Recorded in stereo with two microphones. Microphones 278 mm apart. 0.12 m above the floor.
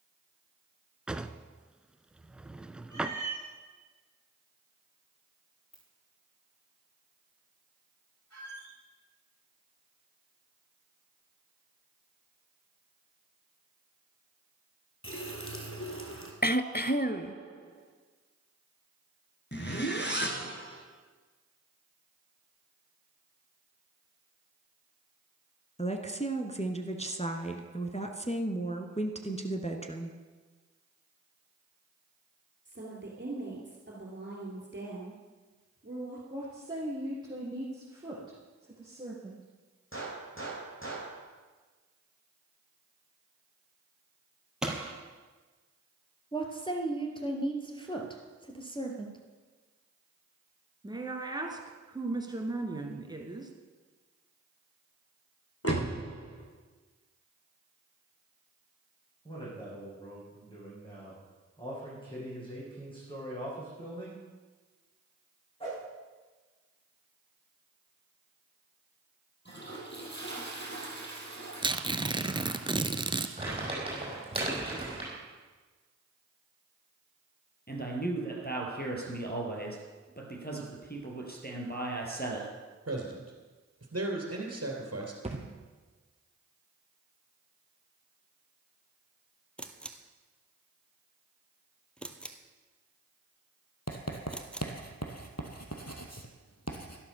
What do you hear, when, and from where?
1.1 s a drawer: 5° right (ahead or behind), 0.6 m
2.9 s a cat meowing: 75° left (ahead or behind), 7 m
5.7 s a ringtone: centre (ahead or behind), 7.5 m
8.3 s a squeak: 65° left (ahead or behind), 8.5 m
15.0 s a running tap: 50° left (ahead or behind), 2 m
16.4 s throat clearing: 35° left (ahead or behind), 0.7 m
19.5 s a zipper: 40° left (ahead or behind), 1.7 m
25.8 s a woman speaking: 20° left (ahead or behind), 1.1 m
32.6 s a woman speaking: 40° right (ahead or behind), 3 m
36.3 s a woman speaking: 15° right (ahead or behind), 3 m
39.9 s a gunshot: 45° left (ahead or behind), 4 m
44.6 s a pop: centre (ahead or behind), 3.5 m
46.3 s a woman speaking: 15° left (ahead or behind), 2.5 m
50.8 s a woman speaking: 15° right (ahead or behind), 1.8 m
55.6 s a door slam: 50° left (ahead or behind), 6.5 m
59.2 s a man speaking: 20° left (ahead or behind), 7.5 m
65.6 s a whoosh: 20° left (ahead or behind), 7.5 m
69.5 s a toilet flushing: 40° left (ahead or behind), 4 m
71.6 s tearing paper: 15° right (ahead or behind), 0.8 m
73.4 s crumpling: 20° right (ahead or behind), 5 m
77.7 s a man speaking: 35° left (ahead or behind), 3 m
82.9 s a man speaking: 55° right (ahead or behind), 2.5 m
85.2 s a thud: 20° right (ahead or behind), 1.9 m
89.6 s a camera shutter: 5° left (ahead or behind), 1.0 m
93.9 s writing: 60° left (ahead or behind), 1.6 m